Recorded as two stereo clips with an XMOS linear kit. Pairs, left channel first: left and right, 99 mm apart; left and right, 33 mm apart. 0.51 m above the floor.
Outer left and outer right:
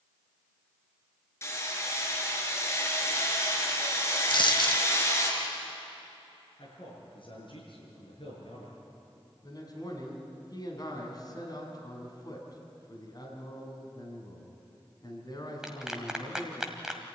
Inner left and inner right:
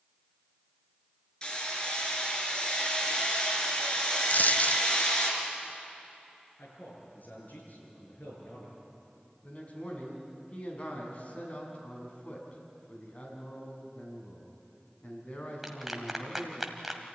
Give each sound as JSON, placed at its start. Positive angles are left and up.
{"t": 1.4, "sound": "hammering", "side_deg": 25, "distance_m": 4.5}
{"t": 4.3, "sound": "a dropped coin", "side_deg": 55, "distance_m": 1.2}
{"t": 6.6, "sound": "a man speaking", "side_deg": 60, "distance_m": 8.5}
{"t": 9.4, "sound": "a man speaking", "side_deg": 40, "distance_m": 5.0}
{"t": 15.6, "sound": "a clap", "side_deg": -5, "distance_m": 2.0}